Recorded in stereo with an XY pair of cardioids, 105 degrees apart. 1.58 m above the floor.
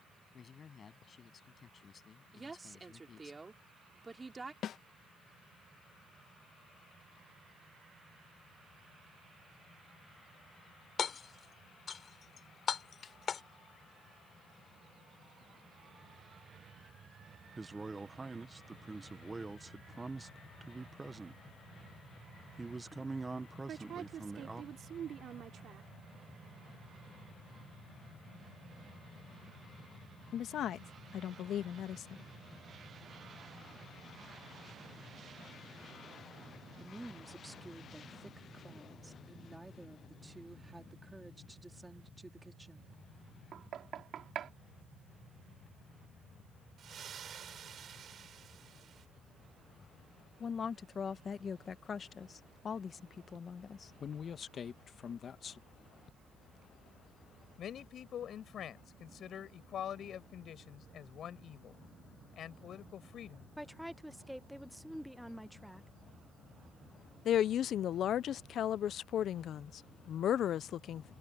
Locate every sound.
0.3 s a man speaking: 40° left
2.3 s a woman speaking: 25° right
4.6 s a snare drum: 65° left
11.0 s hammering: 45° left
13.0 s a snare drum: 50° left
17.6 s a man speaking: 20° right
23.7 s a woman speaking: 60° right
30.3 s a woman speaking: 65° left
36.8 s a woman speaking: 15° right
43.5 s knocking: 60° right
46.8 s a splash: 55° right
50.4 s a woman speaking: 40° left
54.0 s a man speaking: 50° left
57.6 s a man speaking: 60° left
63.6 s a woman speaking: straight ahead
67.2 s a woman speaking: 65° left